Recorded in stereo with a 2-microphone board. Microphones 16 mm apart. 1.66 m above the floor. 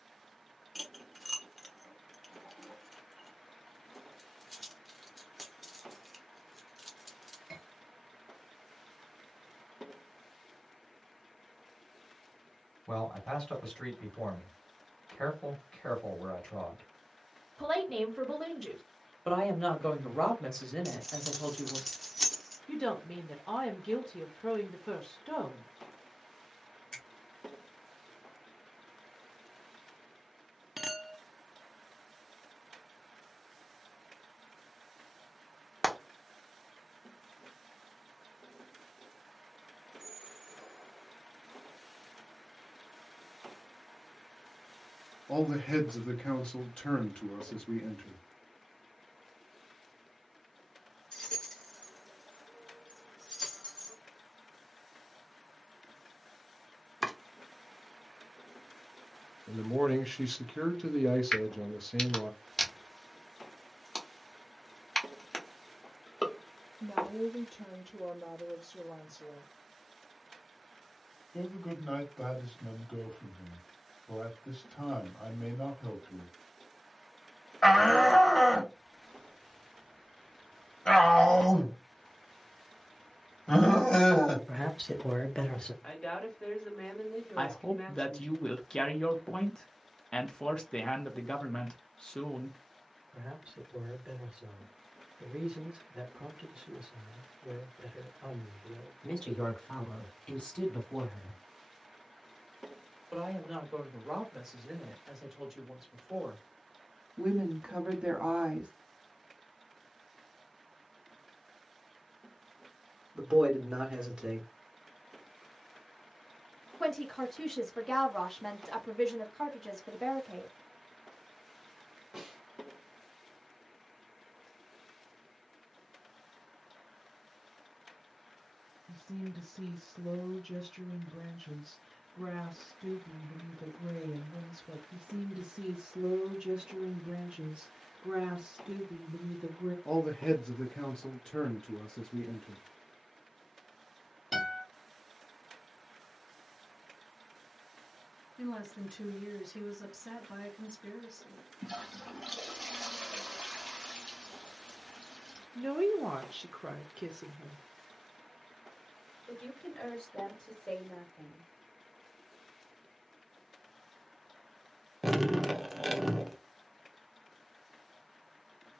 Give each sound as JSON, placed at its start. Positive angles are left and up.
{"t": 0.8, "sound": "cutlery clinking", "side_deg": 0, "distance_m": 0.7}
{"t": 7.5, "sound": "cutlery clinking", "side_deg": -20, "distance_m": 1.3}
{"t": 12.9, "sound": "a man speaking", "side_deg": 70, "distance_m": 1.6}
{"t": 17.6, "sound": "a woman speaking", "side_deg": 5, "distance_m": 1.1}
{"t": 19.2, "sound": "a woman speaking", "side_deg": 40, "distance_m": 1.1}
{"t": 20.9, "sound": "keys jangling", "side_deg": 0, "distance_m": 0.6}
{"t": 22.7, "sound": "a woman speaking", "side_deg": 40, "distance_m": 0.8}
{"t": 26.9, "sound": "a finger snap", "side_deg": 50, "distance_m": 1.1}
{"t": 30.8, "sound": "a clink", "side_deg": -5, "distance_m": 0.5}
{"t": 35.8, "sound": "frying", "side_deg": 35, "distance_m": 0.7}
{"t": 40.0, "sound": "a squeak", "side_deg": -35, "distance_m": 1.0}
{"t": 45.3, "sound": "a man speaking", "side_deg": 70, "distance_m": 0.9}
{"t": 51.1, "sound": "keys jangling", "side_deg": 45, "distance_m": 1.1}
{"t": 57.0, "sound": "chopping", "side_deg": 20, "distance_m": 0.6}
{"t": 59.5, "sound": "a man speaking", "side_deg": 10, "distance_m": 0.7}
{"t": 61.3, "sound": "a crack", "side_deg": 50, "distance_m": 0.9}
{"t": 66.8, "sound": "a woman speaking", "side_deg": -20, "distance_m": 1.0}
{"t": 71.3, "sound": "a man speaking", "side_deg": 70, "distance_m": 1.5}
{"t": 77.6, "sound": "a shout", "side_deg": 70, "distance_m": 1.6}
{"t": 84.5, "sound": "a man speaking", "side_deg": 55, "distance_m": 0.7}
{"t": 85.8, "sound": "a woman speaking", "side_deg": 70, "distance_m": 1.4}
{"t": 87.4, "sound": "a woman speaking", "side_deg": 55, "distance_m": 0.8}
{"t": 93.1, "sound": "a man speaking", "side_deg": -65, "distance_m": 1.2}
{"t": 99.0, "sound": "a woman speaking", "side_deg": 80, "distance_m": 1.6}
{"t": 103.1, "sound": "a woman speaking", "side_deg": -20, "distance_m": 1.4}
{"t": 107.2, "sound": "a woman speaking", "side_deg": -80, "distance_m": 0.9}
{"t": 113.2, "sound": "a man speaking", "side_deg": -70, "distance_m": 1.0}
{"t": 116.8, "sound": "a woman speaking", "side_deg": 20, "distance_m": 0.9}
{"t": 122.1, "sound": "a snare drum", "side_deg": -25, "distance_m": 1.6}
{"t": 128.9, "sound": "a woman speaking", "side_deg": 0, "distance_m": 0.6}
{"t": 134.9, "sound": "a woman speaking", "side_deg": -50, "distance_m": 0.8}
{"t": 139.8, "sound": "a man speaking", "side_deg": 50, "distance_m": 0.6}
{"t": 144.3, "sound": "a guitar", "side_deg": -5, "distance_m": 1.6}
{"t": 148.4, "sound": "a woman speaking", "side_deg": 55, "distance_m": 1.4}
{"t": 151.6, "sound": "a toilet flushing", "side_deg": -55, "distance_m": 0.7}
{"t": 155.6, "sound": "a woman speaking", "side_deg": -60, "distance_m": 0.6}
{"t": 159.3, "sound": "a woman speaking", "side_deg": 70, "distance_m": 1.5}
{"t": 165.0, "sound": "dripping", "side_deg": -10, "distance_m": 0.5}